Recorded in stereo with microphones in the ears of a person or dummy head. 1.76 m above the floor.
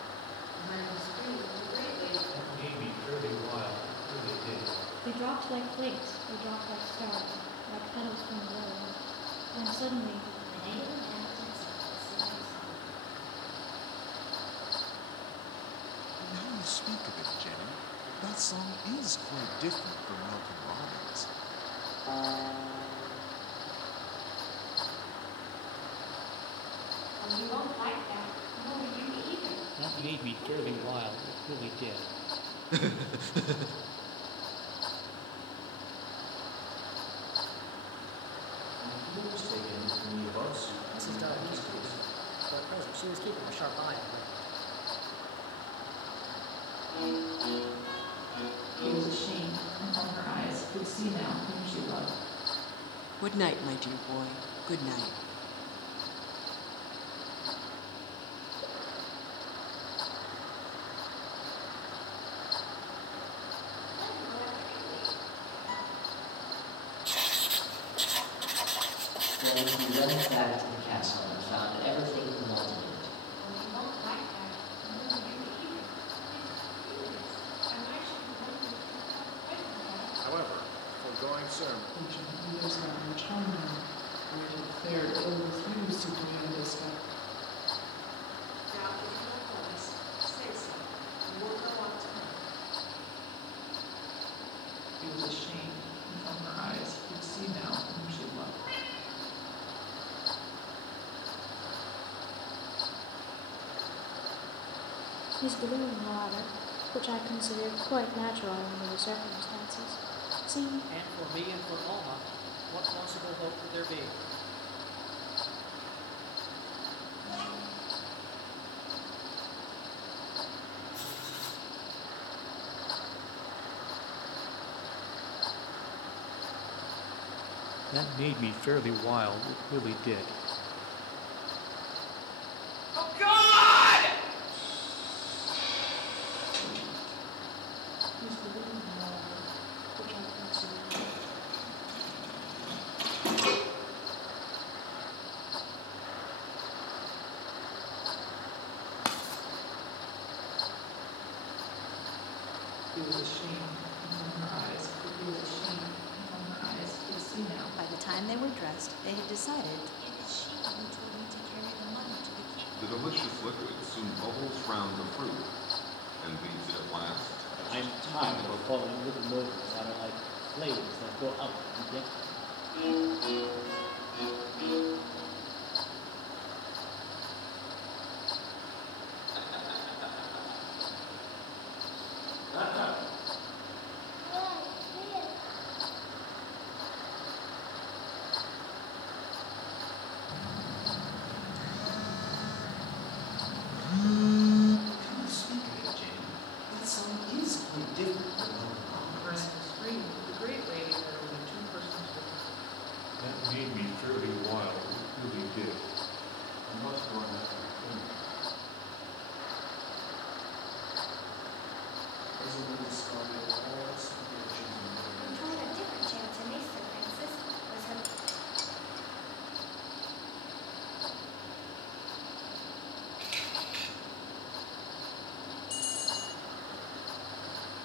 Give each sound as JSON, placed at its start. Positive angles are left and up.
{"t": 0.6, "sound": "a woman speaking", "side_deg": 75, "distance_m": 5.5}
{"t": 2.3, "sound": "a man speaking", "side_deg": 5, "distance_m": 3.5}
{"t": 5.0, "sound": "a woman speaking", "side_deg": -40, "distance_m": 1.0}
{"t": 10.5, "sound": "a woman speaking", "side_deg": -25, "distance_m": 2.0}
{"t": 16.2, "sound": "a man speaking", "side_deg": 75, "distance_m": 0.5}
{"t": 22.1, "sound": "a piano", "side_deg": 15, "distance_m": 0.6}
{"t": 27.2, "sound": "a woman speaking", "side_deg": 35, "distance_m": 4.0}
{"t": 29.8, "sound": "a man speaking", "side_deg": -35, "distance_m": 0.7}
{"t": 32.7, "sound": "laughter", "side_deg": -75, "distance_m": 0.6}
{"t": 38.8, "sound": "a man speaking", "side_deg": -50, "distance_m": 2.0}
{"t": 40.9, "sound": "a man speaking", "side_deg": -60, "distance_m": 0.7}
{"t": 46.9, "sound": "a violin", "side_deg": 40, "distance_m": 4.5}
{"t": 48.8, "sound": "a woman speaking", "side_deg": 15, "distance_m": 3.0}
{"t": 53.2, "sound": "a woman speaking", "side_deg": 80, "distance_m": 0.6}
{"t": 58.6, "sound": "a pop", "side_deg": 60, "distance_m": 2.0}
{"t": 64.0, "sound": "a woman speaking", "side_deg": 70, "distance_m": 4.0}
{"t": 65.7, "sound": "a guitar", "side_deg": 50, "distance_m": 4.5}
{"t": 67.0, "sound": "writing", "side_deg": -5, "distance_m": 0.6}
{"t": 69.4, "sound": "a man speaking", "side_deg": 80, "distance_m": 4.5}
{"t": 73.4, "sound": "a woman speaking", "side_deg": 40, "distance_m": 4.5}
{"t": 80.2, "sound": "a man speaking", "side_deg": -40, "distance_m": 0.6}
{"t": 82.0, "sound": "a woman speaking", "side_deg": 55, "distance_m": 2.5}
{"t": 88.7, "sound": "a woman speaking", "side_deg": 80, "distance_m": 3.5}
{"t": 95.0, "sound": "a woman speaking", "side_deg": 0, "distance_m": 2.5}
{"t": 98.6, "sound": "a cat meowing", "side_deg": 40, "distance_m": 2.5}
{"t": 105.4, "sound": "a woman speaking", "side_deg": 25, "distance_m": 0.5}
{"t": 110.9, "sound": "a man speaking", "side_deg": -30, "distance_m": 0.6}
{"t": 117.2, "sound": "a child speaking", "side_deg": 55, "distance_m": 5.0}
{"t": 120.9, "sound": "writing", "side_deg": 70, "distance_m": 4.0}
{"t": 127.9, "sound": "a man speaking", "side_deg": 75, "distance_m": 0.5}
{"t": 132.9, "sound": "a shout", "side_deg": 20, "distance_m": 2.0}
{"t": 134.5, "sound": "a pop", "side_deg": 60, "distance_m": 3.5}
{"t": 138.2, "sound": "a woman speaking", "side_deg": -40, "distance_m": 1.2}
{"t": 140.9, "sound": "a thud", "side_deg": -30, "distance_m": 3.5}
{"t": 143.4, "sound": "a cowbell", "side_deg": 35, "distance_m": 1.4}
{"t": 149.1, "sound": "writing", "side_deg": 20, "distance_m": 0.6}
{"t": 152.9, "sound": "a woman speaking", "side_deg": -20, "distance_m": 2.0}
{"t": 155.2, "sound": "a woman speaking", "side_deg": 30, "distance_m": 3.5}
{"t": 157.8, "sound": "a woman speaking", "side_deg": 75, "distance_m": 0.8}
{"t": 160.0, "sound": "a man speaking", "side_deg": -65, "distance_m": 0.9}
{"t": 162.8, "sound": "a man speaking", "side_deg": 10, "distance_m": 1.2}
{"t": 167.7, "sound": "a man speaking", "side_deg": -5, "distance_m": 1.0}
{"t": 172.7, "sound": "a violin", "side_deg": 60, "distance_m": 5.0}
{"t": 179.3, "sound": "laughter", "side_deg": 85, "distance_m": 4.0}
{"t": 184.2, "sound": "a child speaking", "side_deg": -10, "distance_m": 2.0}
{"t": 190.3, "sound": "a phone buzzing", "side_deg": 75, "distance_m": 0.7}
{"t": 194.9, "sound": "a man speaking", "side_deg": 75, "distance_m": 3.5}
{"t": 199.1, "sound": "a woman speaking", "side_deg": -5, "distance_m": 2.5}
{"t": 203.2, "sound": "a man speaking", "side_deg": 60, "distance_m": 2.0}
{"t": 206.7, "sound": "a man speaking", "side_deg": 75, "distance_m": 4.0}
{"t": 212.4, "sound": "a man speaking", "side_deg": 75, "distance_m": 3.5}
{"t": 215.2, "sound": "a woman speaking", "side_deg": 5, "distance_m": 2.0}
{"t": 218.1, "sound": "dishes clattering", "side_deg": 15, "distance_m": 1.0}
{"t": 223.2, "sound": "a camera shutter", "side_deg": -10, "distance_m": 1.6}
{"t": 225.7, "sound": "a bell", "side_deg": 55, "distance_m": 0.8}